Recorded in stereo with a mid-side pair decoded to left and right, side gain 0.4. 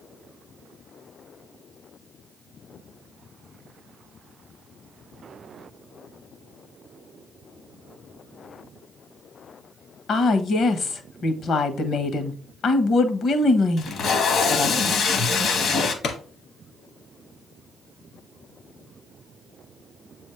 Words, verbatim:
"Ah, yes," replied the maiden, "I would willingly."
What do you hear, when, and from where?
10.1 s a woman speaking: 65° left, 1.3 m
13.8 s tape being pulled: 70° left, 1.6 m
16.0 s a pop: 65° left, 2 m